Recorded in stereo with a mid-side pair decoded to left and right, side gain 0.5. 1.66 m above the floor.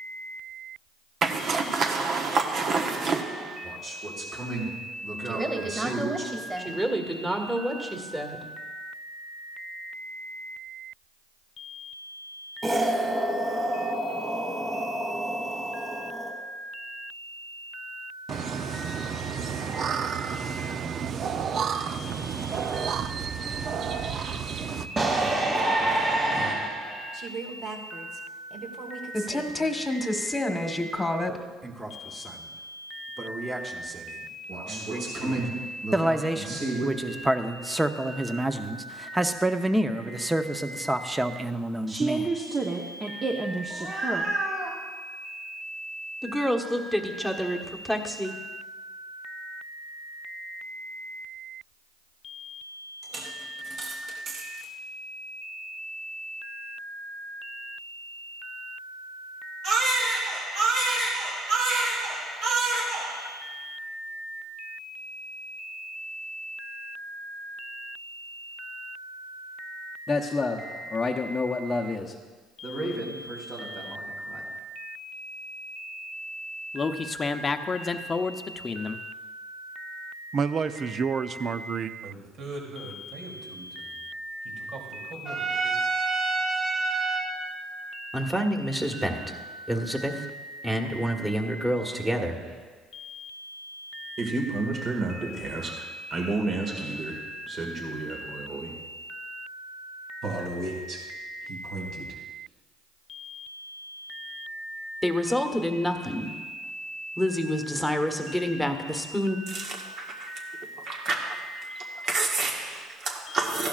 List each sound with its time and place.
1.2 s a zipper: 50° right, 1.2 m
3.6 s a man speaking: 45° right, 5 m
5.2 s a woman speaking: 15° right, 2.5 m
6.6 s a woman speaking: 15° right, 2 m
12.6 s an explosion: 20° right, 4 m
18.3 s laughter: 50° right, 0.6 m
25.0 s a shout: 40° right, 2.5 m
27.1 s a woman speaking: 60° right, 2 m
29.1 s a woman speaking: 15° left, 1.4 m
31.6 s a man speaking: 25° right, 2 m
34.5 s a man speaking: 60° right, 5.5 m
35.9 s a man speaking: 10° right, 0.8 m
41.9 s a woman speaking: 25° right, 1.0 m
43.7 s a cat meowing: 60° right, 4 m
46.2 s a woman speaking: 5° right, 1.4 m
53.0 s a dropped coin: 55° right, 3 m
59.6 s a baby crying: 65° right, 4.5 m
70.1 s a man speaking: 30° left, 0.8 m
72.6 s a man speaking: 55° right, 5 m
76.7 s a man speaking: 30° left, 0.8 m
80.3 s a man speaking: 45° right, 0.6 m
82.0 s a man speaking: 60° right, 3 m
85.2 s a trumpet: 35° right, 1.6 m
88.1 s a man speaking: 10° right, 1.5 m
94.2 s a man speaking: 45° right, 2.0 m
100.2 s a man speaking: 60° right, 3 m
105.0 s a woman speaking: 5° left, 1.3 m
109.5 s chewing: 50° right, 1.6 m